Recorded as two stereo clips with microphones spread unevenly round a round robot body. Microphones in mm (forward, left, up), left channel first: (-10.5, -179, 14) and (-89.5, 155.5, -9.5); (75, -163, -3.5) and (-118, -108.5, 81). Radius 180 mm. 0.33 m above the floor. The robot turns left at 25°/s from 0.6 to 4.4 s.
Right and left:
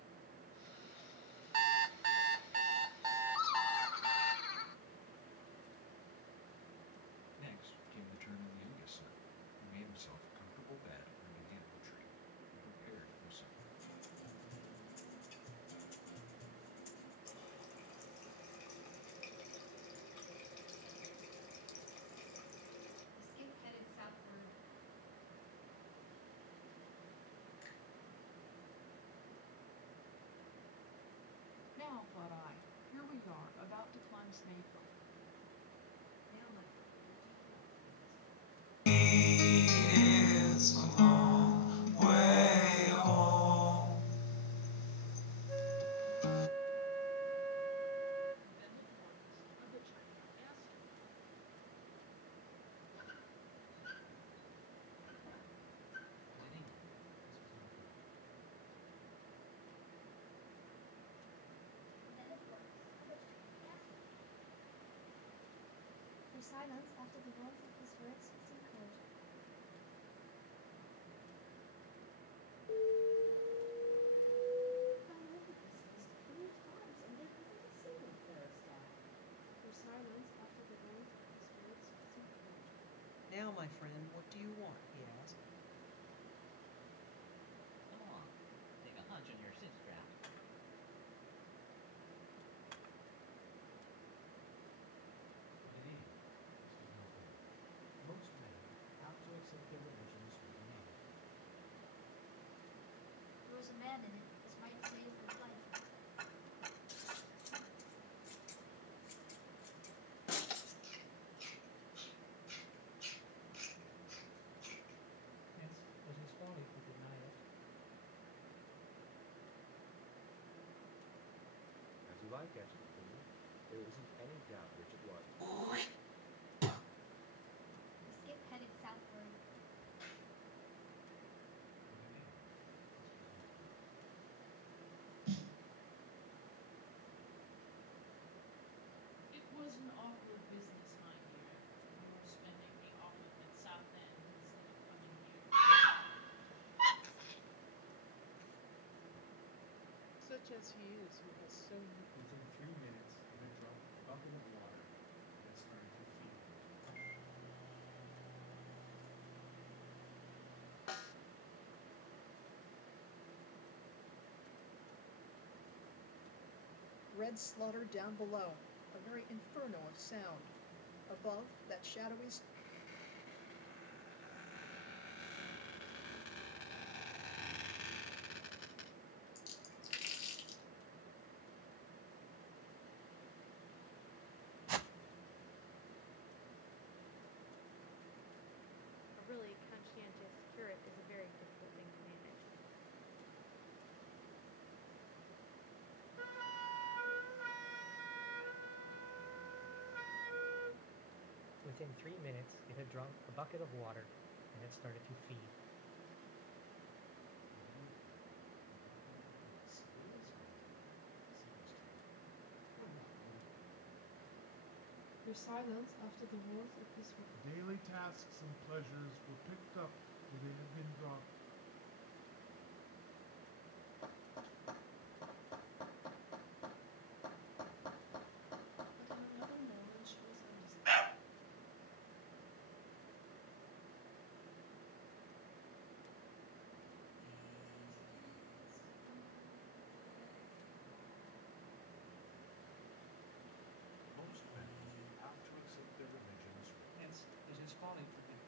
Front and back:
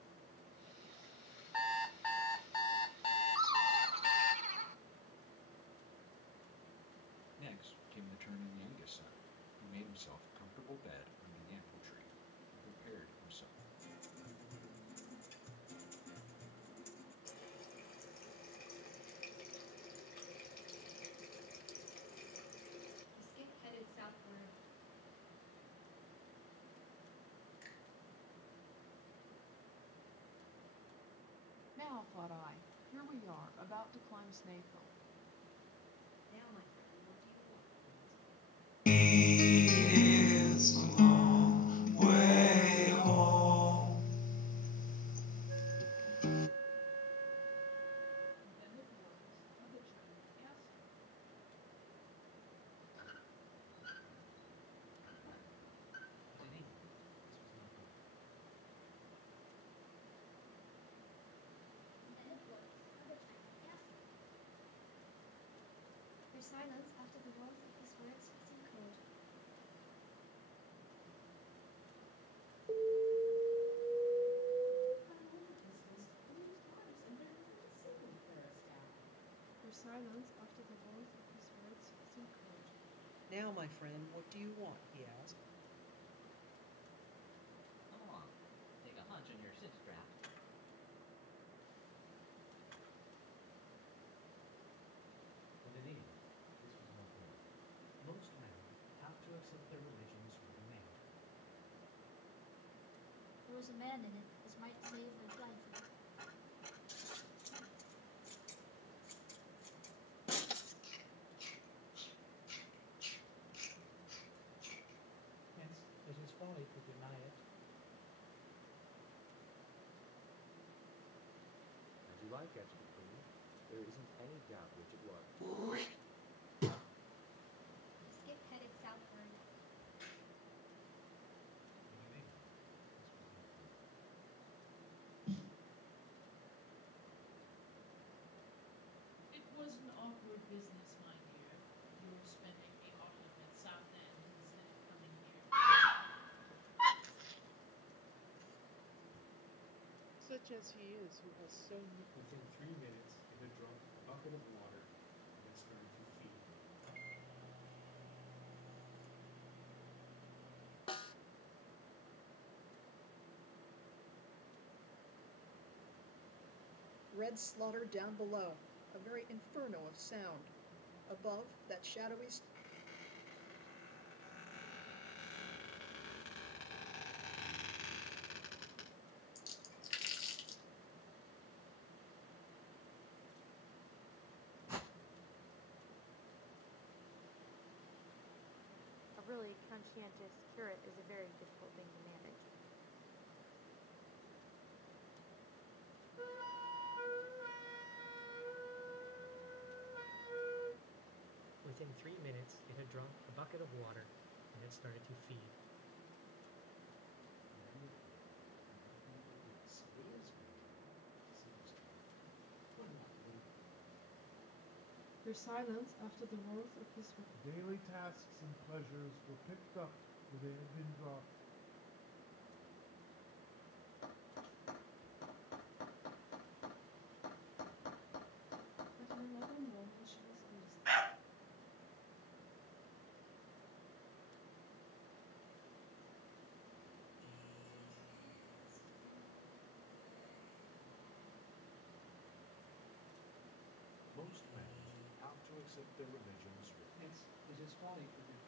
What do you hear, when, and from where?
1.5 s an alarm clock: 65° left, 0.6 m; by 4.3 s 5° right, 0.6 m
3.4 s laughter: 100° right, 1.1 m; by 4.8 s 125° right, 1.1 m
7.4 s a man speaking: 45° right, 2.5 m
13.6 s a guitar: 90° right, 4.5 m
17.2 s a running tap: 35° right, 2.0 m
23.1 s a woman speaking: 20° right, 8.5 m
27.6 s a finger snap: 45° right, 8 m
31.8 s a woman speaking: 115° right, 2.5 m
36.3 s a woman speaking: 25° right, 5.5 m
38.9 s a guitar: 70° right, 0.8 m
45.5 s a flute: 165° right, 1.8 m
48.4 s a woman speaking: 85° left, 4.5 m
52.9 s a squeak: 5° right, 7 m
56.3 s a man speaking: 30° right, 7.5 m
62.0 s a woman speaking: 50° right, 8 m
66.3 s a woman speaking: 5° left, 2.5 m
72.7 s an alarm: 110° right, 4 m
75.0 s a woman speaking: 15° left, 8 m
79.6 s a woman speaking: 100° right, 4 m
83.3 s a woman speaking: 135° right, 1.5 m
87.9 s a man speaking: 35° left, 2 m
90.2 s a camera shutter: 45° right, 6 m
92.7 s a camera shutter: 110° left, 1.6 m
95.6 s a man speaking: 35° right, 6 m
98.0 s a man speaking: 10° right, 8 m
103.5 s a woman speaking: 70° right, 5.5 m
104.8 s ticking: 80° left, 5 m
106.9 s scissors: 70° right, 4.5 m
110.8 s chewing: 10° left, 9 m
115.6 s a man speaking: 20° right, 1.9 m
122.1 s a man speaking: 45° left, 1.3 m
125.4 s throat clearing: 110° left, 3.5 m
128.1 s a woman speaking: 15° left, 3.5 m
129.8 s a crack: 35° right, 9 m
131.9 s a man speaking: 55° right, 7.5 m
135.3 s a snare drum: 125° left, 0.7 m
139.3 s a woman speaking: 35° right, 9.5 m
145.5 s a scream: 40° left, 1.6 m
147.0 s a splash: 165° right, 1.7 m
150.2 s a woman speaking: 130° right, 1.1 m
152.1 s a man speaking: 20° right, 7 m
156.8 s a microwave: 140° right, 1.6 m
160.9 s a snare drum: 85° right, 0.9 m
167.1 s a woman speaking: 140° right, 1.4 m
172.6 s a squeak: 20° right, 7 m
179.3 s a splash: 25° right, 2.0 m
184.7 s a whoosh: 80° left, 0.9 m
189.2 s a woman speaking: 70° right, 0.8 m
196.2 s a flute: 75° left, 1.0 m
201.6 s a man speaking: 175° right, 1.2 m
207.5 s a man speaking: 30° right, 7 m
209.7 s a man speaking: 15° right, 7.5 m
215.2 s a woman speaking: 85° right, 3 m
217.3 s a man speaking: 70° left, 1.2 m
224.0 s tapping: straight ahead, 8 m
229.0 s a woman speaking: 55° left, 5 m
230.8 s a dog barking: 145° left, 2.5 m
237.2 s a guitar: 20° right, 8 m
244.1 s a man speaking: 70° right, 5 m
247.0 s a man speaking: 100° left, 3.5 m